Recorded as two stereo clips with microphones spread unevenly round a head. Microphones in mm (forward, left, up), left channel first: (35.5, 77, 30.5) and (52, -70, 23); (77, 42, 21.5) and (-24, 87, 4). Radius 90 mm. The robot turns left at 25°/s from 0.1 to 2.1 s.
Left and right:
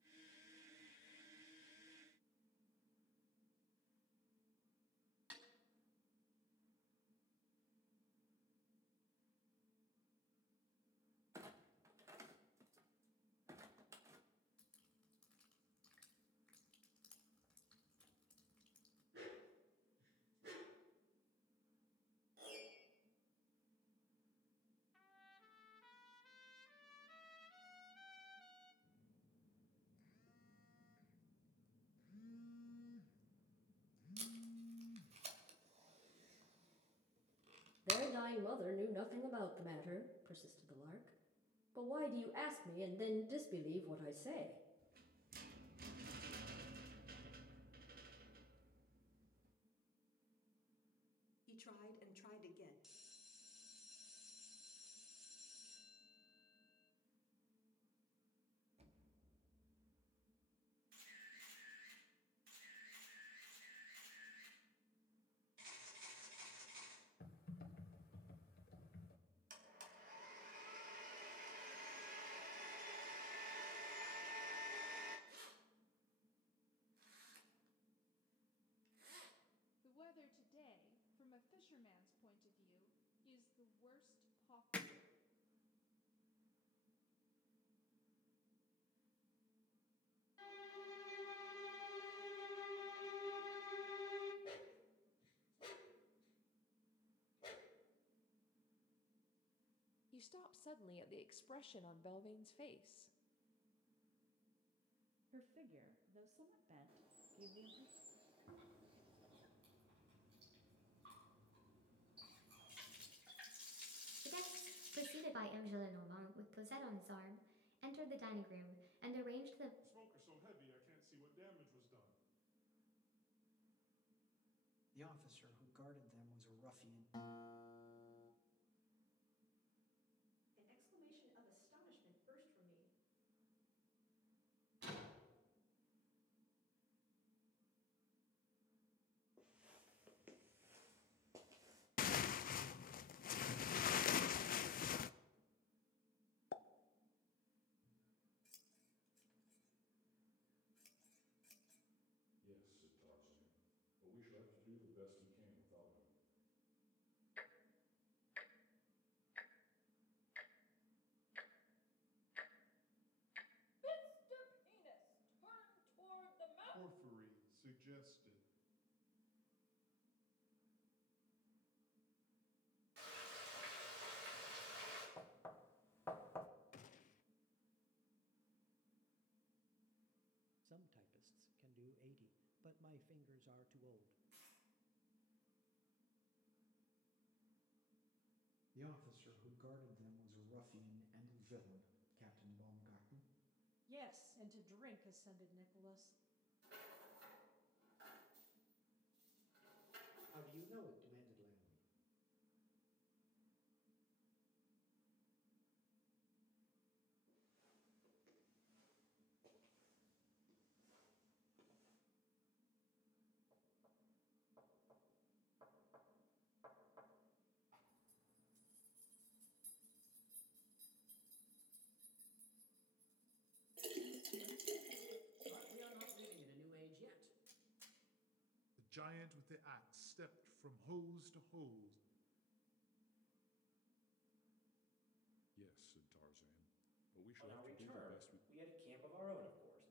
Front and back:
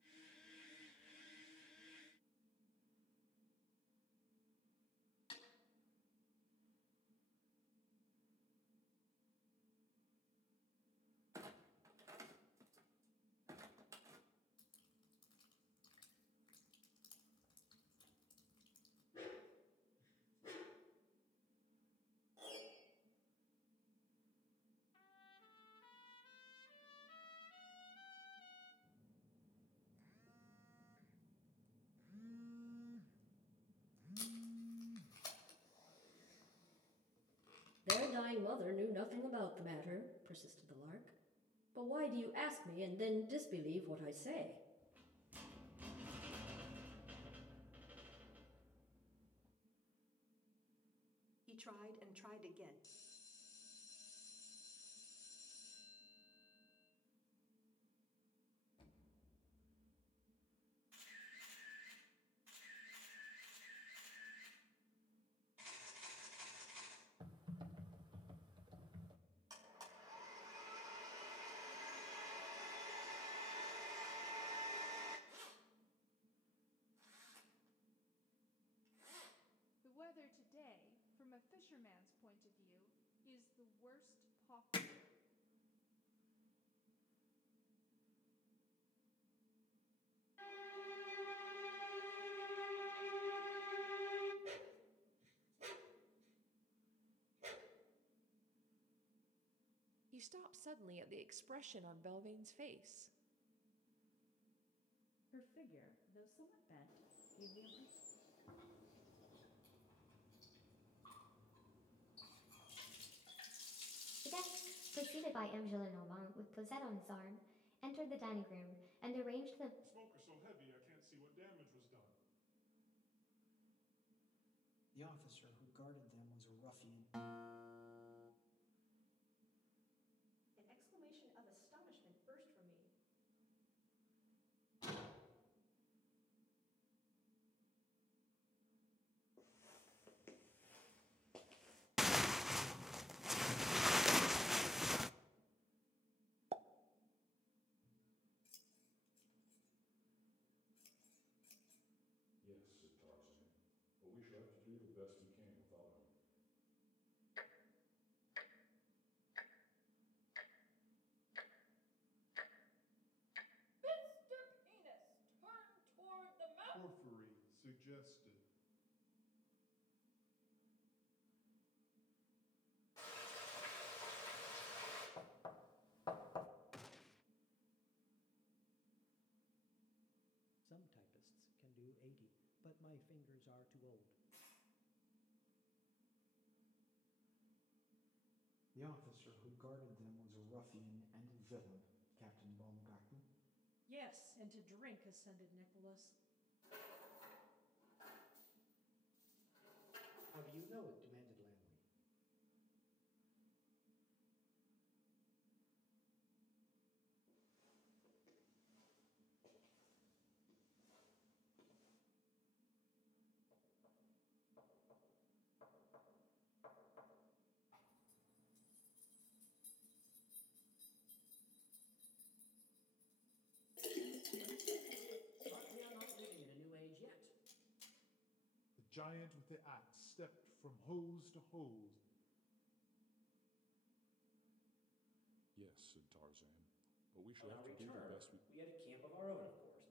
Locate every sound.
5.3 s a snare drum: 5° right, 4.5 m
11.3 s a clunk: 145° right, 0.8 m
14.6 s dripping: 10° left, 3.5 m
19.1 s a dog barking: 95° right, 8 m
22.4 s a piano: 125° right, 3.5 m
24.9 s a trumpet: 10° left, 1.8 m
28.8 s a phone buzzing: 85° left, 1.3 m
34.2 s tape being pulled: 55° right, 1.8 m
37.9 s a woman speaking: 160° right, 1.5 m
44.8 s a rattle: 120° right, 0.7 m
51.5 s a woman speaking: 75° left, 2 m
52.8 s a bell: 5° left, 1.6 m
58.8 s an explosion: 50° right, 1.5 m
60.9 s a camera shutter: 125° right, 8.5 m
67.2 s typing on a keyboard: 110° left, 2 m
69.5 s a blender: 130° right, 1.6 m
75.3 s keys jangling: 125° right, 1.8 m
79.8 s a woman speaking: 40° left, 1.0 m
84.7 s hammering: 15° left, 1.8 m
90.4 s a violin: 35° left, 1.8 m
94.4 s a dog barking: 155° left, 2 m
100.1 s a woman speaking: 155° left, 0.6 m
105.3 s a woman speaking: 45° right, 1.1 m
106.9 s a bird: 30° right, 3.5 m
108.5 s chewing: 95° right, 7 m
112.2 s a running tap: straight ahead, 3.5 m
114.2 s a woman speaking: 110° right, 1.9 m
119.8 s a man speaking: 160° right, 3 m
124.9 s a man speaking: straight ahead, 3 m
127.1 s a guitar: 60° left, 1.7 m
130.6 s a woman speaking: 130° right, 6.5 m
134.8 s a door slam: 90° right, 8 m
139.4 s footsteps: straight ahead, 2.0 m; by 141.9 s 85° right, 1.6 m
142.0 s tearing paper: 70° left, 0.6 m
146.5 s a pop: 130° left, 0.6 m
147.8 s scissors: 5° left, 4 m
152.4 s a man speaking: 125° right, 6.5 m
157.4 s ticking: 20° left, 1.1 m
163.8 s a shout: 155° left, 1.4 m
166.7 s a man speaking: 60° right, 2.5 m
173.0 s frying: 95° right, 5 m
175.2 s knocking: 20° left, 1.8 m
176.7 s a gunshot: 60° left, 0.6 m
180.7 s a man speaking: 50° right, 0.7 m
184.3 s a dropped coin: 95° right, 9 m
188.8 s a man speaking: 125° right, 1.3 m
193.9 s a woman speaking: 155° right, 1.4 m
196.6 s a rattle: 90° right, 9 m
200.3 s a man speaking: 145° right, 4 m
207.3 s footsteps: 90° right, 8 m; by 212.0 s 35° right, 4.5 m
213.5 s knocking: 25° right, 3.5 m
217.7 s a zipper: 55° right, 4.5 m
223.8 s a splash: 40° right, 1.2 m
225.5 s a man speaking: 75° right, 3 m
227.5 s a camera shutter: 10° right, 3.5 m
228.8 s a man speaking: 80° right, 0.9 m
235.6 s a man speaking: 110° left, 0.7 m
237.4 s a man speaking: 45° right, 5.5 m